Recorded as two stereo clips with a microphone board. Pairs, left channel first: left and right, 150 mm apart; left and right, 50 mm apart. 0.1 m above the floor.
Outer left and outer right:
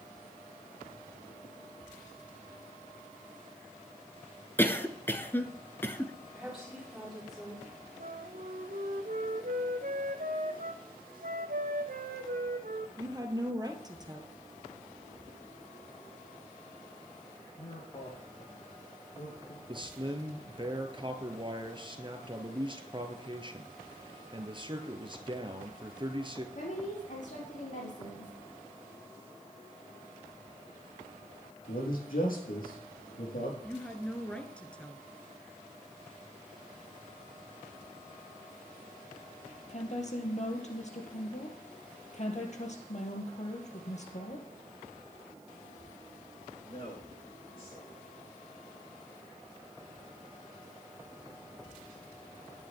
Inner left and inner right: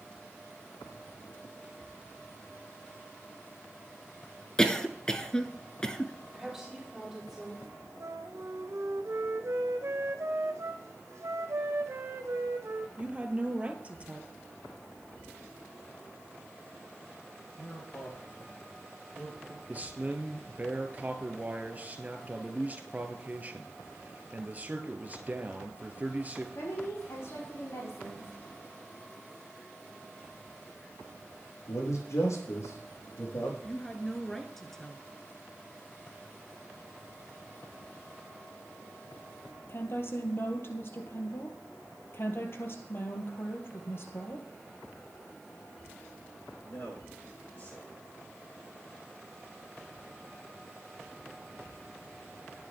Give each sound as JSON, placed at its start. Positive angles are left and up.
{"t": 4.6, "sound": "a cough", "side_deg": 15, "distance_m": 1.1}
{"t": 6.3, "sound": "a woman speaking", "side_deg": 0, "distance_m": 8.5}
{"t": 8.0, "sound": "a flute", "side_deg": -75, "distance_m": 1.2}
{"t": 13.0, "sound": "a woman speaking", "side_deg": -25, "distance_m": 2.0}
{"t": 17.6, "sound": "a man speaking", "side_deg": 55, "distance_m": 3.5}
{"t": 19.7, "sound": "a man speaking", "side_deg": -35, "distance_m": 1.6}
{"t": 26.6, "sound": "a woman speaking", "side_deg": 60, "distance_m": 6.0}
{"t": 31.7, "sound": "a man speaking", "side_deg": 70, "distance_m": 4.5}
{"t": 33.6, "sound": "a woman speaking", "side_deg": 10, "distance_m": 1.3}
{"t": 39.7, "sound": "a woman speaking", "side_deg": 50, "distance_m": 2.5}
{"t": 46.6, "sound": "a man speaking", "side_deg": 40, "distance_m": 8.0}